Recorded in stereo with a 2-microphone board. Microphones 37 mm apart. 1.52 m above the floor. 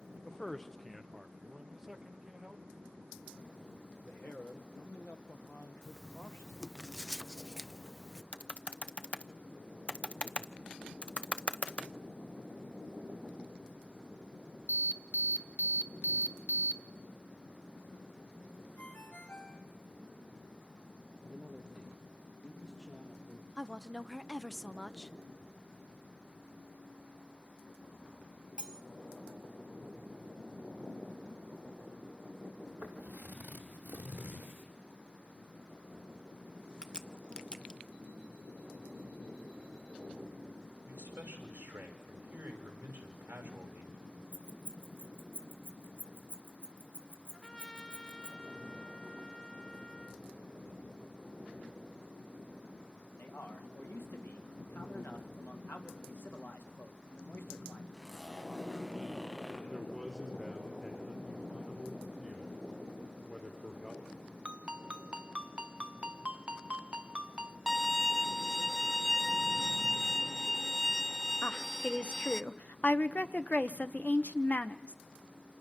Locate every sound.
0.2 s a man speaking: 20° left (ahead or behind), 0.7 m; by 2.8 s 15° right (ahead or behind), 1.9 m
4.0 s a man speaking: 75° left (ahead or behind), 1.4 m
5.8 s writing: 5° left (ahead or behind), 0.6 m
8.3 s typing on a keyboard: 35° left (ahead or behind), 0.8 m
14.7 s an alarm: 60° right (ahead or behind), 0.8 m
18.8 s a ringtone: 65° left (ahead or behind), 8.5 m
21.2 s a man speaking: 10° left (ahead or behind), 2.5 m
23.6 s a woman speaking: 10° right (ahead or behind), 0.8 m
28.6 s cutlery clinking: 25° left (ahead or behind), 0.7 m
32.8 s footsteps: 50° right (ahead or behind), 4 m; by 34.6 s 70° right (ahead or behind), 6 m
36.8 s a crack: 25° left (ahead or behind), 0.8 m
40.9 s a man speaking: 70° right (ahead or behind), 7 m
44.3 s keys jangling: 75° right (ahead or behind), 2.5 m
47.3 s a trumpet: 20° left (ahead or behind), 1.1 m
53.2 s a man speaking: 80° left, 2 m
57.9 s a zipper: 5° right (ahead or behind), 5 m
59.7 s a man speaking: 5° right (ahead or behind), 4.5 m
64.5 s a ringtone: 35° right (ahead or behind), 0.9 m
67.7 s a violin: centre (ahead or behind), 0.6 m
71.4 s a woman speaking: 50° left (ahead or behind), 1.1 m